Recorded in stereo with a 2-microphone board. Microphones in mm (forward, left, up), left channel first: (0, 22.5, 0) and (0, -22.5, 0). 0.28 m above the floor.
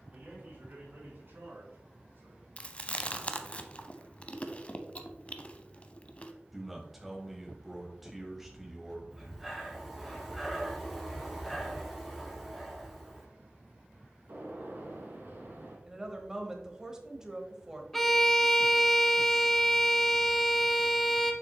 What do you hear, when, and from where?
0.1 s a man speaking: 40° right (ahead or behind), 3 m; by 2.5 s 65° right (ahead or behind), 3.5 m
2.6 s chewing: 25° left (ahead or behind), 0.6 m
6.5 s a man speaking: 5° right (ahead or behind), 1.4 m
9.1 s breathing: centre (ahead or behind), 1.5 m
14.3 s a gunshot: 55° right (ahead or behind), 1.5 m
15.9 s a woman speaking: 15° right (ahead or behind), 1.1 m
17.9 s a violin: 5° left (ahead or behind), 0.8 m